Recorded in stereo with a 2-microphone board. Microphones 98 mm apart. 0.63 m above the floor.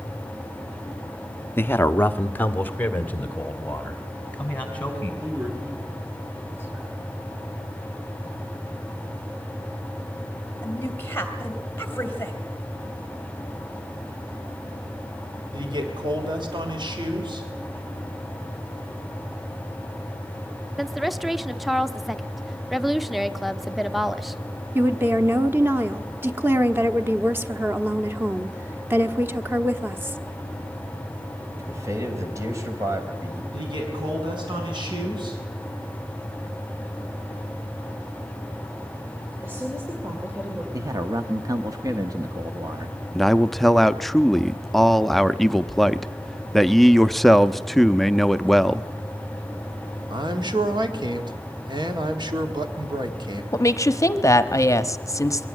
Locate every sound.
1.6 s a man speaking: 25° left (ahead or behind), 0.6 m; by 5.1 s 15° left (ahead or behind), 4.5 m
5.2 s a man speaking: 25° right (ahead or behind), 7.5 m
10.6 s a woman speaking: 25° left (ahead or behind), 3 m
15.5 s a man speaking: 50° right (ahead or behind), 2.5 m
20.8 s a woman speaking: centre (ahead or behind), 0.8 m
24.8 s a woman speaking: 20° right (ahead or behind), 1.1 m
31.6 s a man speaking: 30° right (ahead or behind), 3.5 m
33.5 s a man speaking: 50° right (ahead or behind), 7.5 m
39.4 s a woman speaking: 20° right (ahead or behind), 3 m
40.7 s a man speaking: 35° right (ahead or behind), 1.0 m
43.1 s a man speaking: centre (ahead or behind), 0.5 m
50.1 s a man speaking: 50° right (ahead or behind), 1.8 m
53.5 s a woman speaking: 35° left (ahead or behind), 0.9 m